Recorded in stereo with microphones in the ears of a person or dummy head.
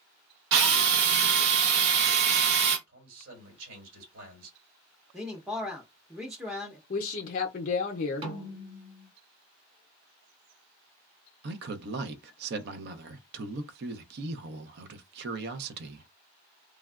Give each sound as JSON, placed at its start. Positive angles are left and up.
{"t": 0.5, "sound": "a drill", "side_deg": -65, "distance_m": 0.8}
{"t": 2.9, "sound": "a man speaking", "side_deg": -80, "distance_m": 2.5}
{"t": 5.1, "sound": "a man speaking", "side_deg": -10, "distance_m": 0.6}
{"t": 6.9, "sound": "a woman speaking", "side_deg": 45, "distance_m": 0.5}
{"t": 8.2, "sound": "a snare drum", "side_deg": -35, "distance_m": 1.6}
{"t": 11.4, "sound": "a man speaking", "side_deg": -60, "distance_m": 0.6}